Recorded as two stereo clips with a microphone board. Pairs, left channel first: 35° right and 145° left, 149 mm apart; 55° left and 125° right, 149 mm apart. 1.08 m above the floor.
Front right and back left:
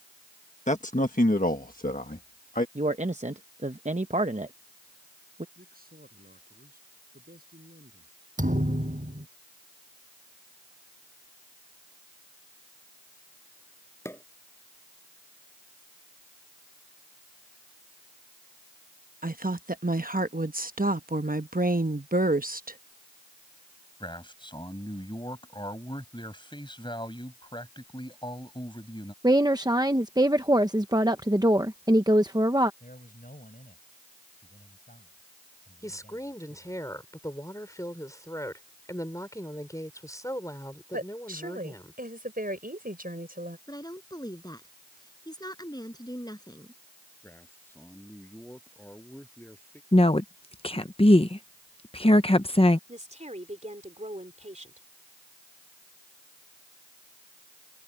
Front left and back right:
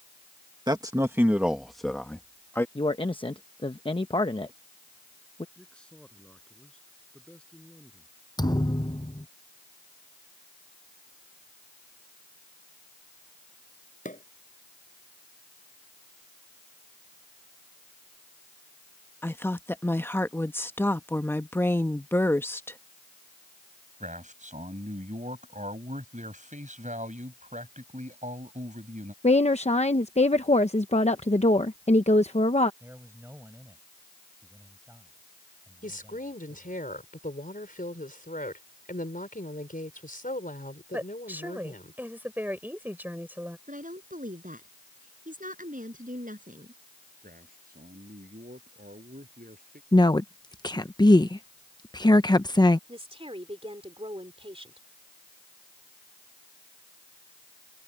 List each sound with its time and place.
0.7 s a man speaking: 65° right; by 2.6 s 15° right
2.8 s a man speaking: 110° left
5.5 s a man speaking: 140° left
8.4 s a thud: 120° left
14.1 s a pop: 35° left
19.2 s a woman speaking: 130° left
24.0 s a man speaking: 90° right
29.2 s a woman speaking: 90° left
32.8 s a man speaking: 50° right
35.8 s a woman speaking: 35° left
40.9 s a woman speaking: 155° left
43.7 s a woman speaking: 100° right
47.2 s a man speaking: 110° right
49.9 s a woman speaking: straight ahead
52.9 s a woman speaking: 175° right